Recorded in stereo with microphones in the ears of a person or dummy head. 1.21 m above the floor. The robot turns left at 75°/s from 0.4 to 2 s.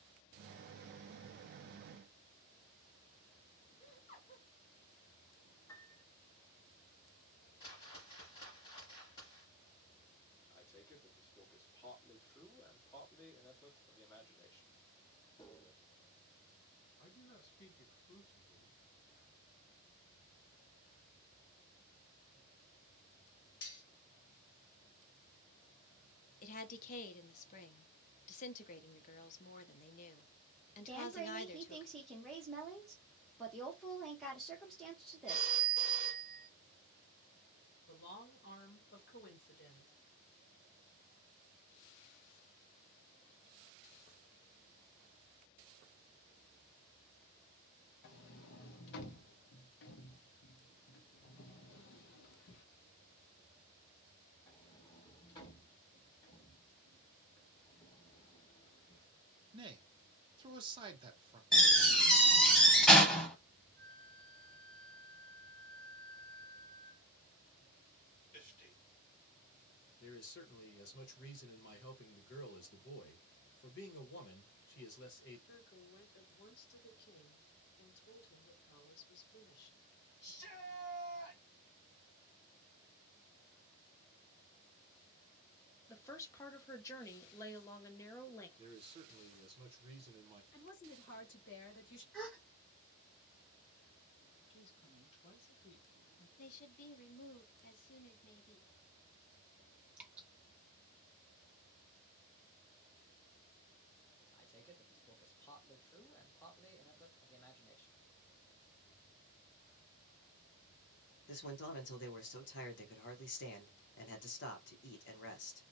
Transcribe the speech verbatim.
I take it that this book is partly true and partly an effort of the imagination. I do not speak exclusively. It had decayed in the spring, disintegrating the girls more than they knew, and Dan causing Brady, either he to... thinks he can raise melons, but the old fool ain't got a circumstance to this. The long arm of coincidence. Nay, throw aside that front. Fifty. There is certainly as much reason in my helping the girl as the boy. For being a woman, she is less able. Urkel went at once to the king and told him that Paulus was finished. Shit! The first part of her journey lay along a narrow lane. There is certainly as much reason in my... And wasn't it hard to bear that you should... She is coming twice a week. They should be removed as soon as may be. I take it that this book is partly true and partly an effort of the imagination. This went on until they were so tired they could hardly stand and had to stop to eat and rest.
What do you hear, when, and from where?
3.8 s laughter: 40° left (ahead or behind), 0.9 m
5.7 s a piano: 10° left (ahead or behind), 0.8 m
7.6 s a whoosh: 25° left (ahead or behind), 1.4 m
10.5 s a man speaking: 15° left (ahead or behind), 1.1 m
15.4 s tapping: 25° left (ahead or behind), 1.0 m
17.0 s a man speaking: 55° left (ahead or behind), 1.3 m
23.6 s cutlery clinking: 60° left (ahead or behind), 1.2 m
26.4 s a woman speaking: 45° left (ahead or behind), 0.6 m
30.9 s a woman speaking: centre (ahead or behind), 0.7 m
35.3 s a phone ringing: 35° left (ahead or behind), 1.4 m
37.9 s a woman speaking: 50° left (ahead or behind), 1.1 m
48.0 s a sliding door: 60° left (ahead or behind), 0.5 m
54.5 s a sliding door: 25° left (ahead or behind), 0.9 m
59.5 s a man speaking: 25° right (ahead or behind), 0.5 m
61.5 s a door slam: 5° left (ahead or behind), 0.9 m
63.8 s a flute: 45° right (ahead or behind), 1.0 m
68.3 s a man speaking: 45° left (ahead or behind), 1.4 m
70.0 s a man speaking: 55° left (ahead or behind), 0.9 m
75.5 s a woman speaking: 50° left (ahead or behind), 0.8 m
80.2 s a shout: 30° left (ahead or behind), 1.4 m
85.9 s a woman speaking: 15° left (ahead or behind), 0.6 m
88.6 s a man speaking: 25° right (ahead or behind), 0.7 m
90.5 s a woman speaking: 60° left (ahead or behind), 1.0 m
92.1 s a gasp: 5° left (ahead or behind), 1.2 m
94.5 s a woman speaking: 30° left (ahead or behind), 1.1 m
96.4 s a woman speaking: 45° left (ahead or behind), 0.7 m
100.0 s dripping: 5° right (ahead or behind), 0.6 m
104.3 s a man speaking: 10° left (ahead or behind), 0.7 m
111.3 s a man speaking: 55° left (ahead or behind), 0.8 m